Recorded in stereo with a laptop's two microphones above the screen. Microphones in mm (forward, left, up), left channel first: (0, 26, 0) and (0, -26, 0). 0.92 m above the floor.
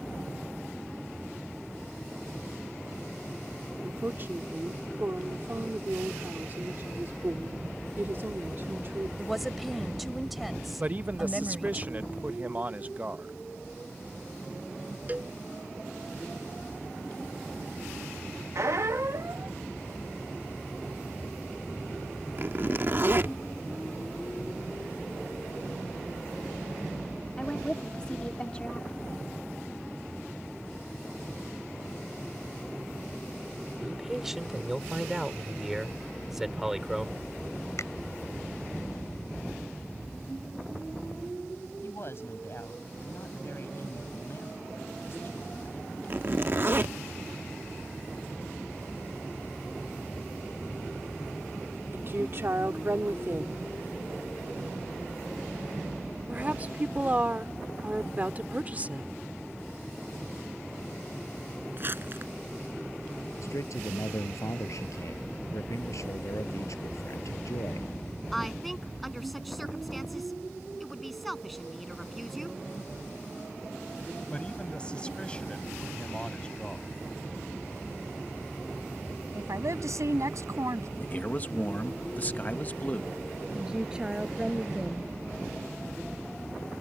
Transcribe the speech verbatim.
Unfortunately, for the farm of the old house in which I was born, it is almost untrue. It was a pain too intense. But even the suspicion had put him on his guard. I went with him to see the adventure out. Be patient and you'll find out, my dear, said Polychrome. He was, no doubt, not very amiable. Dear child, run within. Perhaps people are, are about to purchase it. Strictly the mother and father she came, gripping the shoulder of each with frantic joy. I think, under such circumstances, it would be selfish in me to refuse you. But even the suspicion had put him on his guard. If I live to see next corn. The air was warm, the sky was blue. And you, child, run within.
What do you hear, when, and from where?
3.8 s a woman speaking: 45° right (ahead or behind)
9.2 s a woman speaking: 5° right (ahead or behind)
10.8 s a man speaking: 30° right (ahead or behind)
15.1 s a cowbell: 35° right (ahead or behind)
18.6 s a squeak: 65° right (ahead or behind)
22.4 s a zipper: 50° right (ahead or behind)
27.4 s a woman speaking: 25° left (ahead or behind)
33.8 s a man speaking: 10° right (ahead or behind)
37.8 s a finger snap: 70° left (ahead or behind)
41.8 s a woman speaking: 50° left (ahead or behind)
46.1 s a zipper: 45° right (ahead or behind)
51.9 s a woman speaking: 50° right (ahead or behind)
56.3 s a woman speaking: 35° right (ahead or behind)
61.8 s crumpling: 40° right (ahead or behind)
63.4 s a man speaking: 75° left (ahead or behind)
68.3 s a woman speaking: centre (ahead or behind)
74.3 s a man speaking: 20° left (ahead or behind)
79.3 s a woman speaking: 75° right (ahead or behind)
81.0 s a man speaking: 35° left (ahead or behind)
83.5 s a woman speaking: 15° right (ahead or behind)